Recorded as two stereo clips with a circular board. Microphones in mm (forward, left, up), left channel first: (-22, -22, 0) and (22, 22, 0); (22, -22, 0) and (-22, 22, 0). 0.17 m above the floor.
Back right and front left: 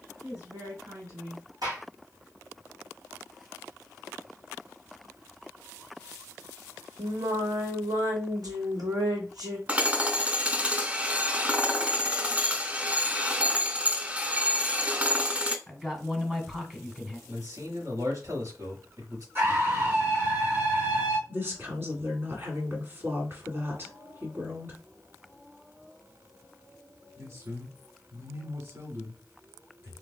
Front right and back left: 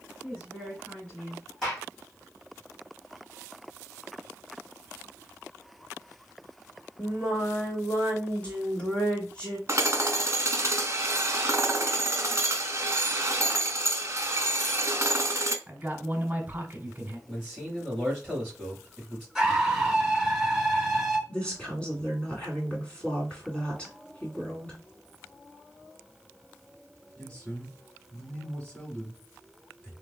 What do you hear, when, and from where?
0.2 s a woman speaking: 35° left, 2.5 m
1.6 s a gunshot: 40° left, 2.5 m
7.0 s singing: 25° left, 1.4 m
9.7 s hammering: 110° left, 0.5 m
15.7 s a man speaking: 120° left, 1.2 m
17.3 s a man speaking: 35° left, 3 m
19.4 s a scream: 50° left, 2 m
21.3 s a woman speaking: 20° left, 1.7 m
27.2 s a man speaking: 20° left, 2.5 m